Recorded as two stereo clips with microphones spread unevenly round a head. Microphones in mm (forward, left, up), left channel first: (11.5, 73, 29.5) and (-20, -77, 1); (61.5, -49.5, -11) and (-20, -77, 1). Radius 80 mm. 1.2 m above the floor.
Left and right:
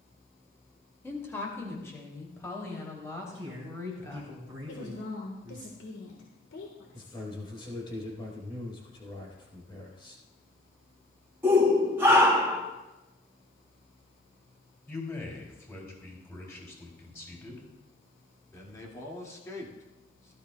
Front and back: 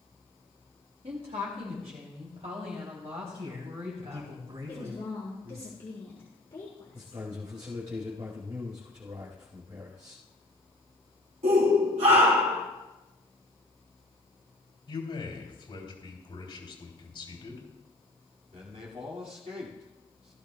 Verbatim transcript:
In talking with Jamie, Pollyanna lost her worried people bravely. It was long, disobedient, faithless. His plans were facilitated by the news which arrived from Paris. Ooh! Ha! You may, Fledgeby graciously conceded. Then they've all escaped.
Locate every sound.
1.0 s a woman speaking: 160° left, 2 m; by 4.3 s 155° left, 4 m
3.3 s a man speaking: 170° right, 3 m
4.7 s a woman speaking: 60° left, 1.5 m
6.9 s a man speaking: 140° left, 4 m
11.4 s a shout: 175° right, 3 m
14.9 s a man speaking: straight ahead, 3 m
18.5 s a man speaking: 155° left, 2.5 m